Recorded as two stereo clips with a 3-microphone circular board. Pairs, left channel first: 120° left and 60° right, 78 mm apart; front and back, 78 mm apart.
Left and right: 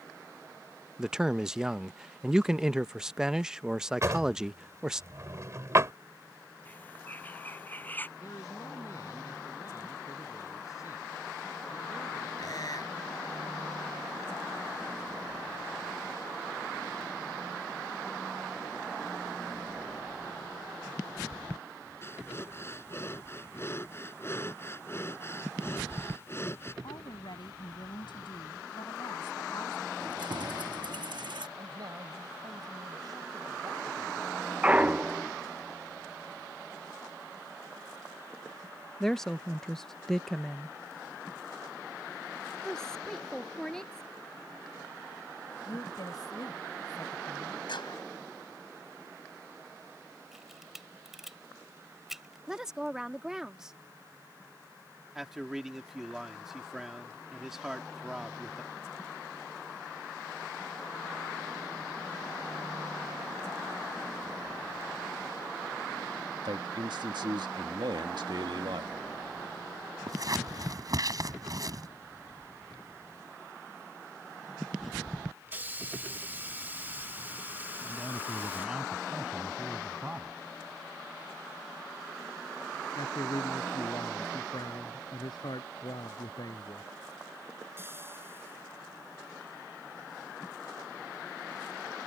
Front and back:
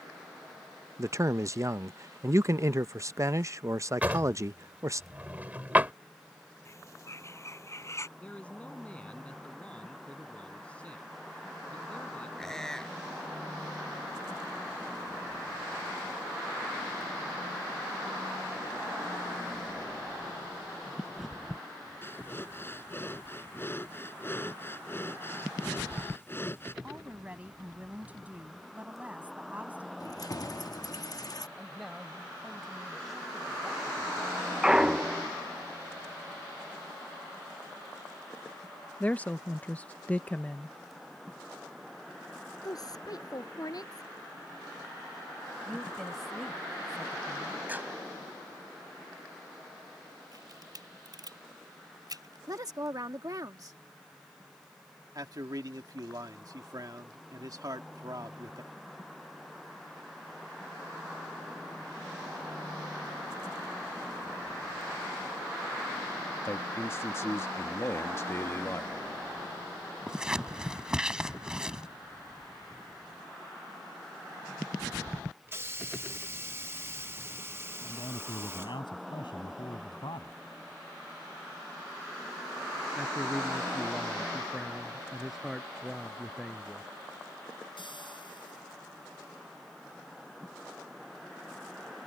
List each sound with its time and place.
1.0 s a man speaking: 140° right
4.0 s a drawer: 110° right
6.7 s a bird: 55° left
8.2 s a man speaking: 75° left
12.4 s a squeak: 85° left
22.0 s breathing: 60° left
26.8 s a woman speaking: 110° left
30.0 s keys jangling: 40° right
31.6 s a man speaking: 90° right
34.6 s a clunk: 105° right
39.0 s a woman speaking: 40° left
42.6 s a woman speaking: 40° left
45.7 s a woman speaking: 85° left
47.7 s a clap: 115° left
50.3 s a camera shutter: 145° right
52.5 s a woman speaking: 140° right
55.1 s a man speaking: 145° right
66.5 s a man speaking: 55° right
70.1 s scissors: 100° right
75.5 s a hiss: 120° right
77.8 s a man speaking: 15° left
83.0 s a man speaking: 95° left
87.8 s frying: straight ahead